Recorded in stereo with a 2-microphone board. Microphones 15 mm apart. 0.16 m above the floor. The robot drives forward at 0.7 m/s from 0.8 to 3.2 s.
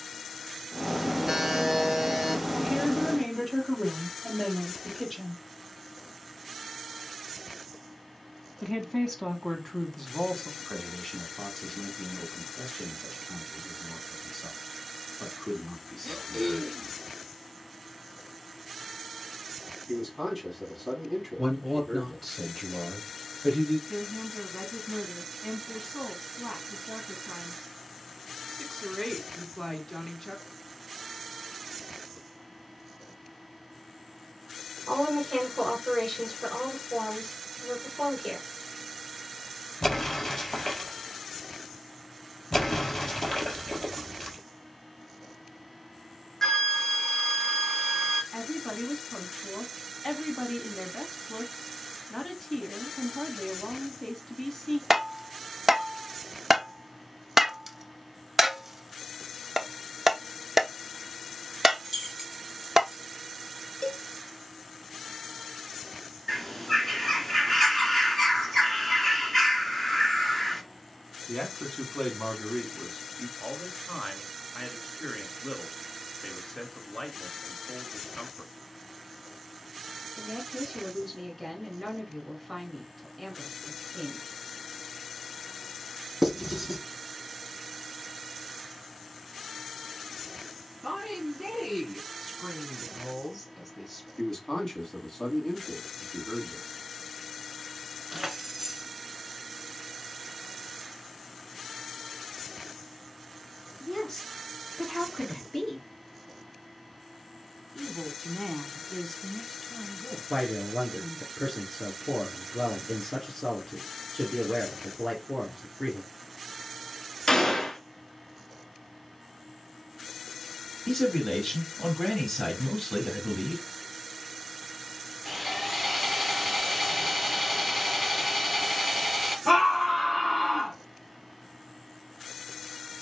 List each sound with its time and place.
1.3 s a buzzer: 35° right (ahead or behind), 1.0 m; by 2.4 s 25° right (ahead or behind), 1.5 m
2.6 s a woman speaking: centre (ahead or behind), 3 m
8.6 s a woman speaking: 15° left (ahead or behind), 1.1 m
10.6 s a man speaking: 10° left (ahead or behind), 1.3 m
16.0 s throat clearing: 5° left (ahead or behind), 1.7 m
19.9 s a man speaking: 5° right (ahead or behind), 3.5 m
21.4 s a man speaking: centre (ahead or behind), 2.5 m
23.9 s a woman speaking: 20° left (ahead or behind), 1.1 m
28.5 s a woman speaking: 15° left (ahead or behind), 1.5 m
34.9 s a woman speaking: 10° left (ahead or behind), 2.5 m
39.8 s an explosion: 25° left (ahead or behind), 2 m
46.4 s a flute: 20° left (ahead or behind), 1.2 m
48.3 s a woman speaking: 25° left (ahead or behind), 1.2 m
54.9 s tapping: 15° right (ahead or behind), 0.6 m
61.9 s keys jangling: centre (ahead or behind), 1.9 m
63.8 s a cowbell: 20° left (ahead or behind), 1.0 m
66.3 s a bird: 10° left (ahead or behind), 1.3 m
71.3 s a man speaking: 15° left (ahead or behind), 1.2 m
73.4 s a man speaking: 30° left (ahead or behind), 1.5 m
80.2 s a woman speaking: 5° right (ahead or behind), 1.9 m
86.2 s writing: 10° right (ahead or behind), 2.5 m
90.8 s a woman speaking: 10° right (ahead or behind), 3 m
94.2 s a man speaking: 20° left (ahead or behind), 1.3 m
98.1 s keys jangling: 25° right (ahead or behind), 1.1 m
103.8 s a woman speaking: 20° left (ahead or behind), 2.5 m
107.7 s a woman speaking: centre (ahead or behind), 1.0 m
110.3 s a man speaking: 20° left (ahead or behind), 2.5 m
117.3 s a gunshot: 35° left (ahead or behind), 1.1 m
120.9 s a man speaking: 10° left (ahead or behind), 1.6 m
125.2 s sawing: 10° right (ahead or behind), 2.5 m
129.4 s a scream: 15° left (ahead or behind), 3.5 m